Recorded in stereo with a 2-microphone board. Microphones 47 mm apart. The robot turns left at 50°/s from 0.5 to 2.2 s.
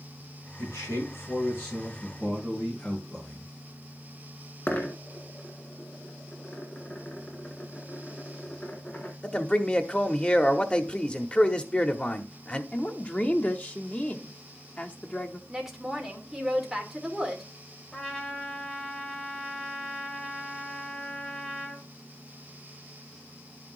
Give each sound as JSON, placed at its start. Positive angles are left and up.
{"t": 0.6, "sound": "a man speaking", "azimuth_deg": 100, "distance_m": 7.0}
{"t": 4.7, "sound": "a dropped coin", "side_deg": 25, "distance_m": 1.5}
{"t": 9.2, "sound": "a man speaking", "side_deg": 25, "distance_m": 0.9}
{"t": 12.7, "sound": "a woman speaking", "side_deg": 35, "distance_m": 0.9}
{"t": 15.5, "sound": "a woman speaking", "side_deg": -5, "distance_m": 1.9}
{"t": 17.9, "sound": "a trumpet", "side_deg": 15, "distance_m": 2.5}